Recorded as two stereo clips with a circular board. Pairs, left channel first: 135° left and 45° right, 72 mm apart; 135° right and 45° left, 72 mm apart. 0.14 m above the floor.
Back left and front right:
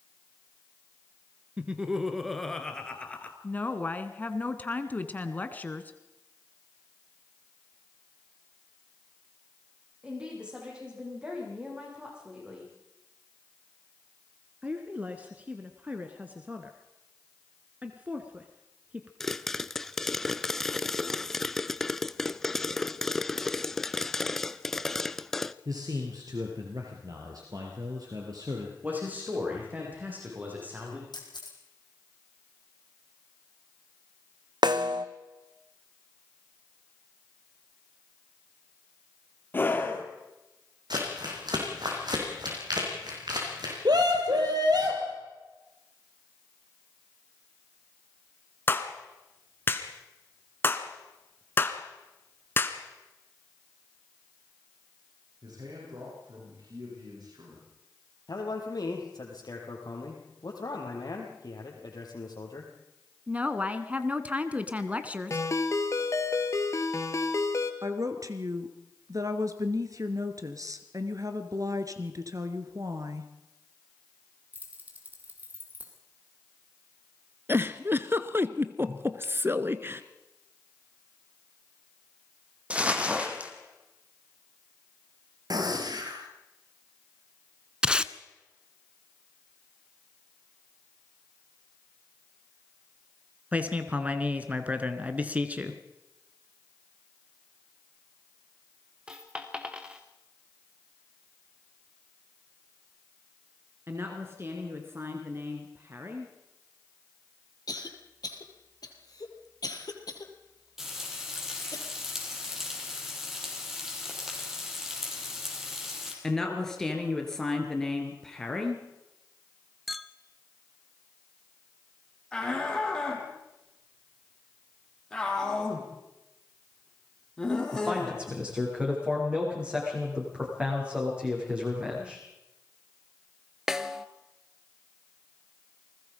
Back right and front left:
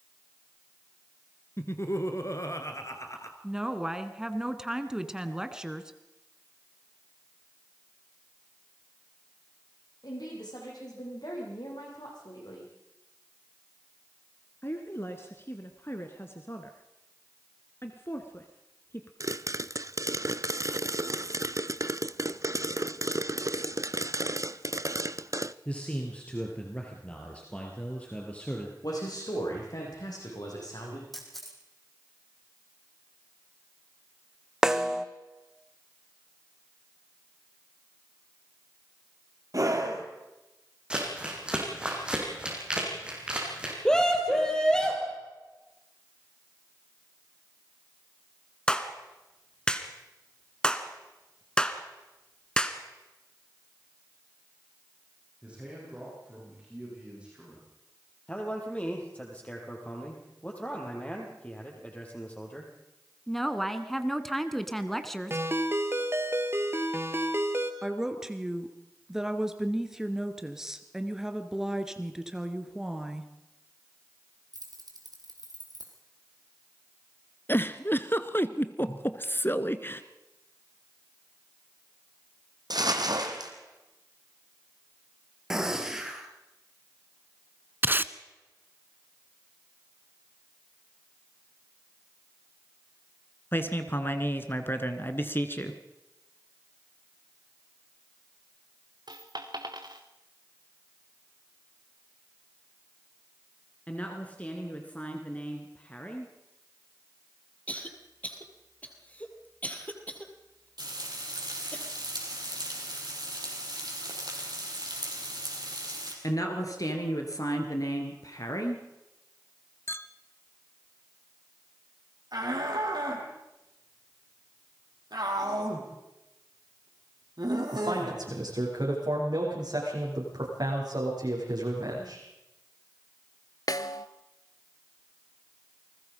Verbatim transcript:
No, I have no time to attend lectures. Indeed, the subject has been very near my thoughts lately. I realize that even a pirate has his honor. And forthwith, he... This seems to have been recognized by those who have asserted... Was his story fantastical as it sounded? His hand dropped from the key of the instrument. Tell one for me, said the Scarecrow calmly. What's wrong, my man? He added, addressing the soldier. No, I have no time to attend lectures. I wrote to you that I was beneath your notice, and you have obliged me to tell you why. I know, silly. Place me upon my knees, my brethren, I beseech you. And notwithstanding you had signed the name Parry? And notwithstanding you had signed the name Parry? The finance minister could have formed no conception of the profound subtlety of his revenge.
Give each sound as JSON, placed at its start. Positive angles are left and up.
{"t": 1.6, "sound": "laughter", "azimuth_deg": -105, "distance_m": 1.5}
{"t": 3.4, "sound": "a woman speaking", "azimuth_deg": 110, "distance_m": 1.4}
{"t": 10.0, "sound": "a woman speaking", "azimuth_deg": -120, "distance_m": 8.0}
{"t": 14.6, "sound": "a woman speaking", "azimuth_deg": -105, "distance_m": 1.4}
{"t": 19.2, "sound": "a pop", "azimuth_deg": 50, "distance_m": 0.5}
{"t": 25.6, "sound": "a man speaking", "azimuth_deg": -65, "distance_m": 3.0}
{"t": 28.8, "sound": "a man speaking", "azimuth_deg": -110, "distance_m": 7.0}
{"t": 31.1, "sound": "a camera shutter", "azimuth_deg": 140, "distance_m": 4.5}
{"t": 34.6, "sound": "a snare drum", "azimuth_deg": -40, "distance_m": 1.2}
{"t": 39.5, "sound": "a scream", "azimuth_deg": 75, "distance_m": 3.5}
{"t": 40.9, "sound": "crumpling", "azimuth_deg": -30, "distance_m": 5.5}
{"t": 43.9, "sound": "a scream", "azimuth_deg": -55, "distance_m": 4.0}
{"t": 48.7, "sound": "a clap", "azimuth_deg": 155, "distance_m": 1.4}
{"t": 55.4, "sound": "a man speaking", "azimuth_deg": -30, "distance_m": 8.5}
{"t": 58.3, "sound": "a man speaking", "azimuth_deg": 155, "distance_m": 5.0}
{"t": 63.3, "sound": "a woman speaking", "azimuth_deg": -55, "distance_m": 1.2}
{"t": 65.3, "sound": "a ringtone", "azimuth_deg": 95, "distance_m": 1.7}
{"t": 67.8, "sound": "a woman speaking", "azimuth_deg": -35, "distance_m": 1.8}
{"t": 74.5, "sound": "keys jangling", "azimuth_deg": 20, "distance_m": 3.5}
{"t": 77.5, "sound": "a giggle", "azimuth_deg": -90, "distance_m": 0.9}
{"t": 82.7, "sound": "crumpling", "azimuth_deg": 25, "distance_m": 2.0}
{"t": 85.5, "sound": "a gunshot", "azimuth_deg": -35, "distance_m": 2.5}
{"t": 87.8, "sound": "tape being pulled", "azimuth_deg": 20, "distance_m": 0.7}
{"t": 93.5, "sound": "a man speaking", "azimuth_deg": -100, "distance_m": 1.7}
{"t": 99.1, "sound": "a dropped coin", "azimuth_deg": 30, "distance_m": 2.5}
{"t": 103.9, "sound": "a woman speaking", "azimuth_deg": -75, "distance_m": 2.0}
{"t": 107.7, "sound": "a cough", "azimuth_deg": 155, "distance_m": 3.5}
{"t": 110.8, "sound": "frying", "azimuth_deg": 40, "distance_m": 5.0}
{"t": 116.2, "sound": "a woman speaking", "azimuth_deg": -145, "distance_m": 2.5}
{"t": 119.9, "sound": "a clink", "azimuth_deg": -135, "distance_m": 0.9}
{"t": 122.3, "sound": "a shout", "azimuth_deg": 55, "distance_m": 5.0}
{"t": 127.7, "sound": "a man speaking", "azimuth_deg": 30, "distance_m": 8.5}
{"t": 133.7, "sound": "a snare drum", "azimuth_deg": -130, "distance_m": 0.9}